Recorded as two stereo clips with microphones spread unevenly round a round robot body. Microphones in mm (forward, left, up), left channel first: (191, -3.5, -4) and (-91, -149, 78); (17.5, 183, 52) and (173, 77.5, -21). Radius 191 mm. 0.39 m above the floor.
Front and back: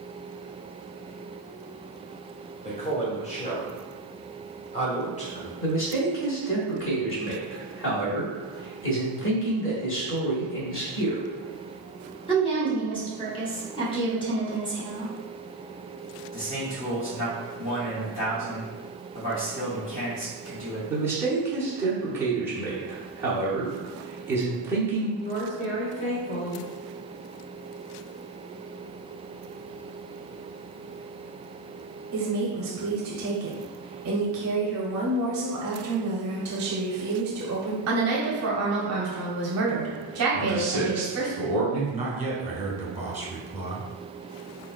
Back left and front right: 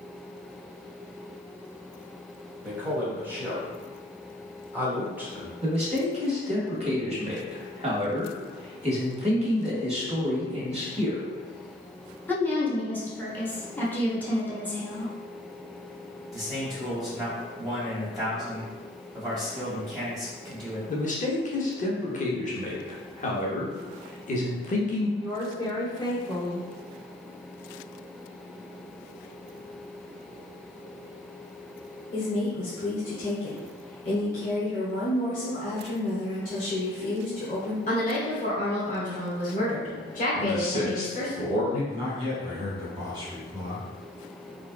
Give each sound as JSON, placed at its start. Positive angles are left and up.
{"t": 2.6, "sound": "a man speaking", "azimuth_deg": 5, "distance_m": 1.6}
{"t": 5.6, "sound": "a man speaking", "azimuth_deg": -5, "distance_m": 1.8}
{"t": 12.3, "sound": "a woman speaking", "azimuth_deg": 30, "distance_m": 1.4}
{"t": 16.3, "sound": "a man speaking", "azimuth_deg": 10, "distance_m": 1.9}
{"t": 20.9, "sound": "a man speaking", "azimuth_deg": 100, "distance_m": 1.0}
{"t": 25.2, "sound": "a woman speaking", "azimuth_deg": 60, "distance_m": 0.9}
{"t": 32.1, "sound": "a woman speaking", "azimuth_deg": -155, "distance_m": 0.9}
{"t": 37.9, "sound": "a woman speaking", "azimuth_deg": -155, "distance_m": 1.0}
{"t": 40.3, "sound": "a man speaking", "azimuth_deg": -165, "distance_m": 1.3}
{"t": 41.9, "sound": "a man speaking", "azimuth_deg": -60, "distance_m": 1.1}